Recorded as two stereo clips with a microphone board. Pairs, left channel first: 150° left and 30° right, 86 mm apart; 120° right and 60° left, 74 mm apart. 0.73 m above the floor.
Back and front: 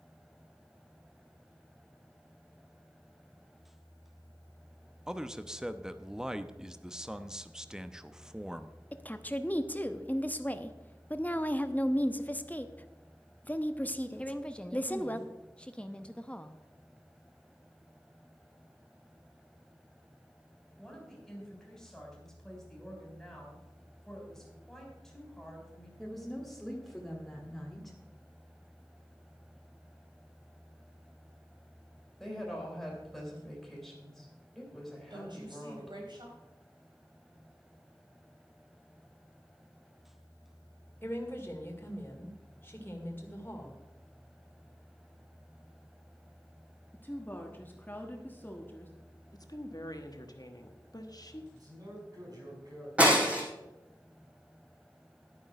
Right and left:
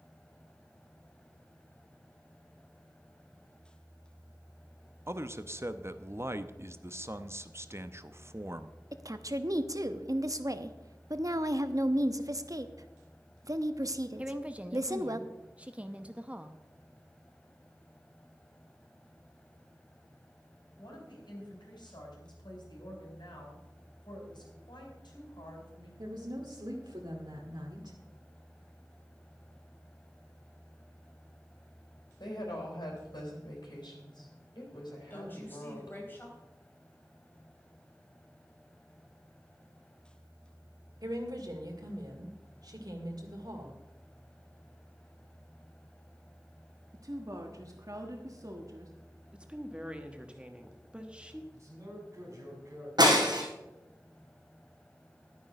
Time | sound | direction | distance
5.1 | a man speaking | 50° left | 0.6 m
8.9 | a woman speaking | 85° left | 0.7 m
14.2 | a woman speaking | 100° left | 0.7 m
20.8 | a woman speaking | 125° right | 4 m
26.0 | a woman speaking | 65° left | 1.6 m
32.2 | a woman speaking | 120° right | 4 m
35.1 | a woman speaking | 60° right | 4 m
41.0 | a woman speaking | 85° left | 1.9 m
46.9 | a woman speaking | 90° left | 1.2 m
49.3 | a woman speaking | 135° left | 1.2 m
51.5 | a man speaking | 10° left | 5.5 m
53.0 | breaking glass | 45° left | 3 m